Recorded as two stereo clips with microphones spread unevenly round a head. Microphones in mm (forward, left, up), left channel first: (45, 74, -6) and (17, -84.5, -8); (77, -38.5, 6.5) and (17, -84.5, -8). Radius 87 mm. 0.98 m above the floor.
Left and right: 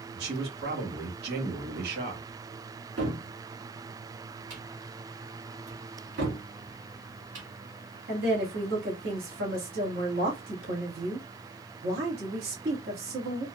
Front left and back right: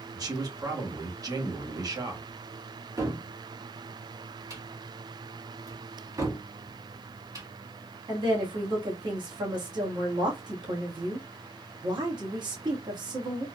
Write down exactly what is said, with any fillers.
She was probably genuinely shocked. And then if we look at things from a still more lofty point of view, why do we speak of civil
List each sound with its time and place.
0.1 s a man speaking: 125° right, 1.2 m
3.0 s a cupboard door: 110° right, 2 m
8.1 s a woman speaking: 135° right, 1.6 m